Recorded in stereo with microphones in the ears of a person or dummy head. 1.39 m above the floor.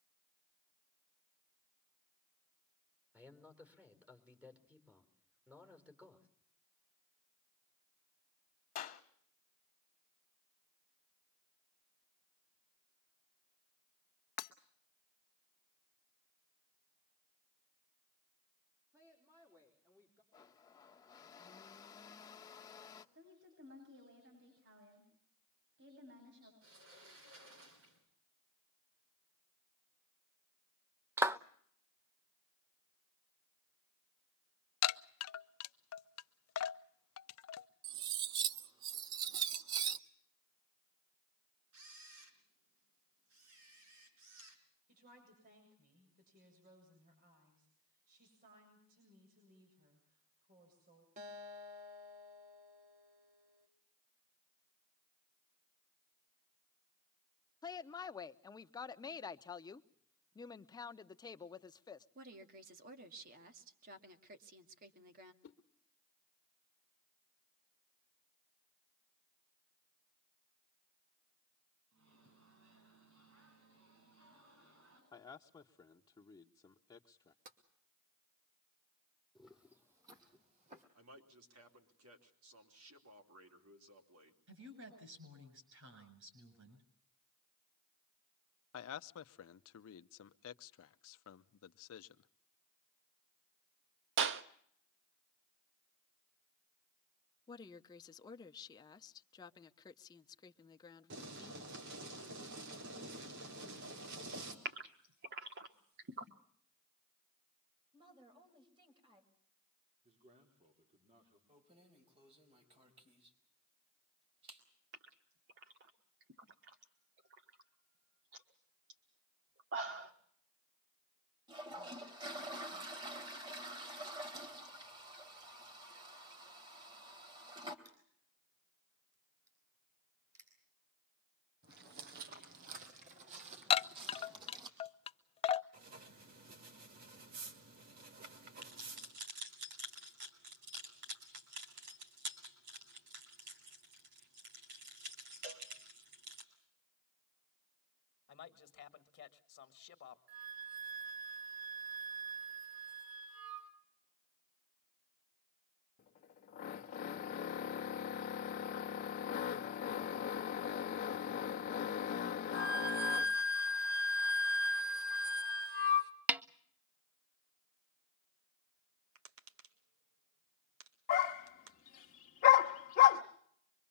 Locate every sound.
3.1 s a man speaking: 10° right (ahead or behind), 4.5 m
8.8 s a clap: 40° left (ahead or behind), 1.5 m
14.4 s breaking glass: 40° left (ahead or behind), 1.0 m
18.9 s a woman speaking: 10° right (ahead or behind), 4.5 m
20.3 s a blender: 25° left (ahead or behind), 1.3 m
23.1 s a woman speaking: 60° right (ahead or behind), 7.5 m
26.6 s a sliding door: 70° right (ahead or behind), 4.5 m
31.2 s a clap: 10° right (ahead or behind), 0.6 m
34.8 s a chime: 90° left, 0.7 m
37.8 s cutlery clinking: 20° right (ahead or behind), 0.7 m
41.7 s a camera shutter: 80° right, 5 m
44.9 s a woman speaking: 45° right (ahead or behind), 7.5 m
51.2 s a guitar: 40° right (ahead or behind), 1.9 m
57.6 s a woman speaking: 20° left (ahead or behind), 0.9 m
62.1 s a woman speaking: 45° right (ahead or behind), 2.5 m
65.4 s a whoosh: 45° left (ahead or behind), 1.4 m
71.9 s a microwave: 75° right (ahead or behind), 9.5 m
75.1 s a man speaking: 20° left (ahead or behind), 1.1 m
77.5 s tapping: 45° right (ahead or behind), 2.5 m
79.3 s footsteps: centre (ahead or behind), 3 m; by 80.8 s 40° right (ahead or behind), 3.5 m
81.0 s a man speaking: 80° right, 3.5 m
84.5 s a woman speaking: 70° right (ahead or behind), 7 m
88.7 s a man speaking: 85° left, 0.8 m
94.2 s a clap: 60° right (ahead or behind), 1.1 m
97.5 s a woman speaking: 25° left (ahead or behind), 1.0 m
101.1 s boiling: 65° right (ahead or behind), 4 m
104.7 s a gasp: 40° right (ahead or behind), 1.1 m
107.9 s a woman speaking: 25° right (ahead or behind), 5.5 m
110.0 s a man speaking: 35° right (ahead or behind), 4 m
111.5 s keys jangling: 30° right (ahead or behind), 4.5 m
114.9 s a gasp: 50° right (ahead or behind), 1.2 m
121.5 s a toilet flushing: 25° right (ahead or behind), 2.5 m
127.8 s crushing: 15° right (ahead or behind), 8 m
131.6 s footsteps: 55° right (ahead or behind), 3.5 m; by 134.7 s 20° right (ahead or behind), 3.5 m
133.7 s a chime: 30° left (ahead or behind), 0.5 m
135.7 s writing: 50° right (ahead or behind), 1.9 m
138.6 s keys jangling: 60° right (ahead or behind), 3 m
145.4 s a cowbell: 35° right (ahead or behind), 4 m
148.3 s a man speaking: 50° left (ahead or behind), 1.6 m
150.3 s a flute: 5° right (ahead or behind), 4 m
156.0 s a drill: 50° left (ahead or behind), 0.9 m
162.5 s a flute: 50° right (ahead or behind), 2 m
166.3 s a snare drum: 5° right (ahead or behind), 0.6 m
169.2 s tapping: 75° right (ahead or behind), 1.9 m
171.1 s a dog barking: 35° left (ahead or behind), 1.2 m